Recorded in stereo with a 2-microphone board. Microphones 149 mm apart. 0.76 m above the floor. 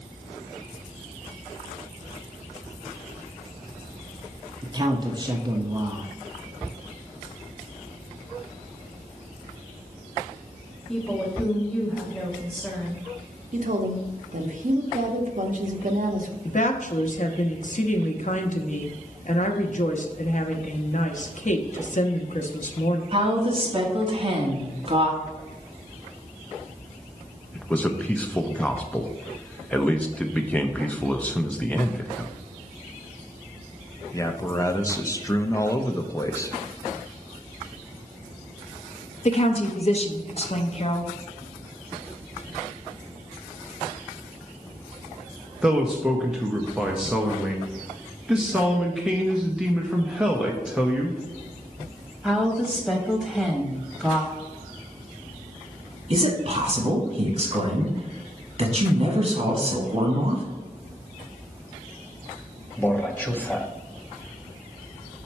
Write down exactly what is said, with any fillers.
Count of Chateau Noir. People with whom you have no concern. He told me that if he gathered bunches of bananas. The bachelors have been exceedingly kind to me, and I rejoiced at having a nice cake to send them Christmas morning. How the speckled hen got. It was a peaceful gospel. At least it became peaceful as soon as the end had come. The apparatus is strewn all over the place. The county physician, explained Carol. Those spoken to replied sullenly, "This Solomon Kane is a demon from hell, I tell you." How the speckled hen got. "Is it possible," he exclaimed, "that you never saw a silkworm moth?" Borrachuza.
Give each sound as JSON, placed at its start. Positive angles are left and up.
{"t": 4.6, "sound": "a man speaking", "side_deg": -30, "distance_m": 0.6}
{"t": 10.9, "sound": "a woman speaking", "side_deg": 5, "distance_m": 1.5}
{"t": 13.5, "sound": "a woman speaking", "side_deg": -60, "distance_m": 0.9}
{"t": 16.4, "sound": "a woman speaking", "side_deg": 60, "distance_m": 0.7}
{"t": 23.1, "sound": "a woman speaking", "side_deg": -35, "distance_m": 1.3}
{"t": 27.5, "sound": "a man speaking", "side_deg": 10, "distance_m": 0.5}
{"t": 34.1, "sound": "a man speaking", "side_deg": 20, "distance_m": 0.5}
{"t": 39.2, "sound": "a woman speaking", "side_deg": 45, "distance_m": 0.6}
{"t": 45.6, "sound": "a man speaking", "side_deg": -5, "distance_m": 0.7}
{"t": 52.2, "sound": "a woman speaking", "side_deg": 0, "distance_m": 0.9}
{"t": 56.1, "sound": "a man speaking", "side_deg": -45, "distance_m": 1.5}
{"t": 62.8, "sound": "a man speaking", "side_deg": 10, "distance_m": 0.8}